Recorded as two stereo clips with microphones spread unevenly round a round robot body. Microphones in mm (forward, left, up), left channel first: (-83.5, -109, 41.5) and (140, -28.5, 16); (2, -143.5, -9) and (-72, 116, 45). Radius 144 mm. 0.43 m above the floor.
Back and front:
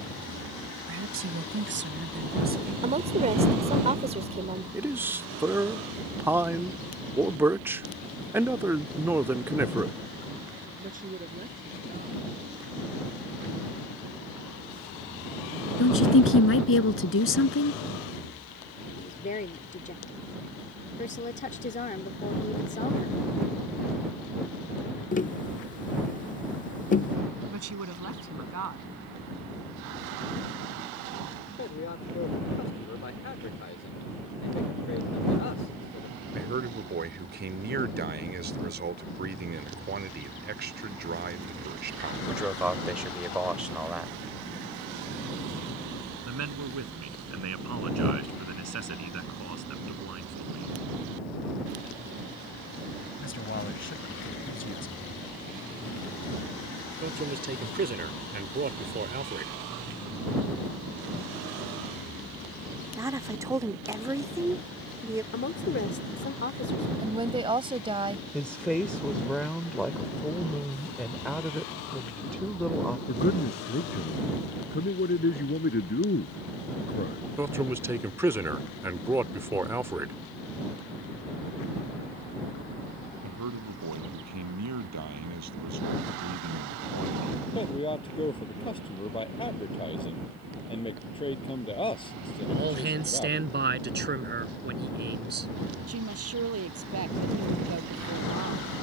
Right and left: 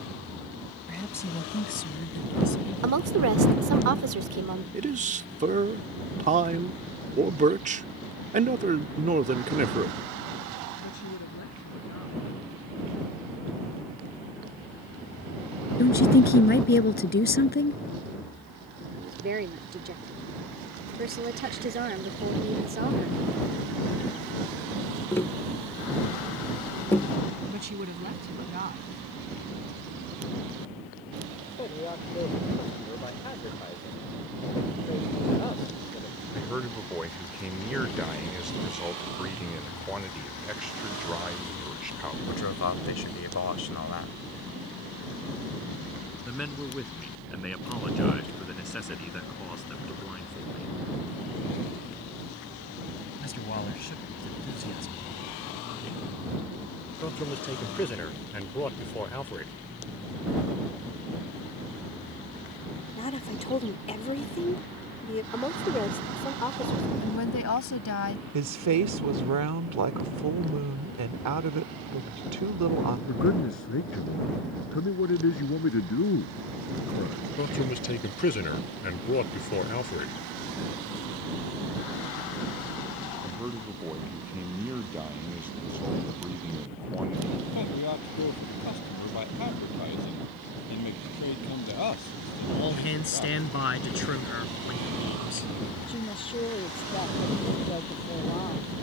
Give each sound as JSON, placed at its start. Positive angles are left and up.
{"t": 0.9, "sound": "a woman speaking", "azimuth_deg": 15}
{"t": 2.8, "sound": "a woman speaking", "azimuth_deg": 75}
{"t": 4.7, "sound": "a man speaking", "azimuth_deg": 60}
{"t": 10.8, "sound": "a woman speaking", "azimuth_deg": -35}
{"t": 15.8, "sound": "a woman speaking", "azimuth_deg": -130}
{"t": 19.0, "sound": "a woman speaking", "azimuth_deg": 155}
{"t": 25.1, "sound": "tapping", "azimuth_deg": -125}
{"t": 27.5, "sound": "a woman speaking", "azimuth_deg": 45}
{"t": 31.6, "sound": "a man speaking", "azimuth_deg": -135}
{"t": 36.3, "sound": "a man speaking", "azimuth_deg": 10}
{"t": 42.3, "sound": "a man speaking", "azimuth_deg": -60}
{"t": 46.2, "sound": "a man speaking", "azimuth_deg": 15}
{"t": 53.2, "sound": "a man speaking", "azimuth_deg": -125}
{"t": 57.0, "sound": "a man speaking", "azimuth_deg": -5}
{"t": 63.0, "sound": "a woman speaking", "azimuth_deg": -40}
{"t": 65.3, "sound": "a woman speaking", "azimuth_deg": -140}
{"t": 67.0, "sound": "a woman speaking", "azimuth_deg": -45}
{"t": 68.3, "sound": "a woman speaking", "azimuth_deg": 110}
{"t": 73.1, "sound": "a man speaking", "azimuth_deg": -115}
{"t": 77.4, "sound": "a man speaking", "azimuth_deg": -50}
{"t": 83.2, "sound": "a man speaking", "azimuth_deg": 25}
{"t": 87.5, "sound": "a man speaking", "azimuth_deg": -90}
{"t": 92.5, "sound": "a man speaking", "azimuth_deg": -25}
{"t": 95.9, "sound": "a woman speaking", "azimuth_deg": 0}